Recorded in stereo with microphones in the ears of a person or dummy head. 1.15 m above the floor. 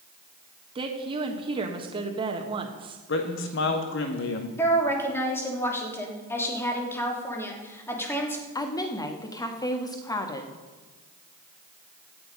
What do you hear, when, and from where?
0.8 s a woman speaking: 30° right (ahead or behind), 1.3 m
3.1 s a man speaking: 60° left (ahead or behind), 1.9 m
4.6 s a woman speaking: 20° left (ahead or behind), 2.5 m
8.6 s a woman speaking: 15° left (ahead or behind), 1.5 m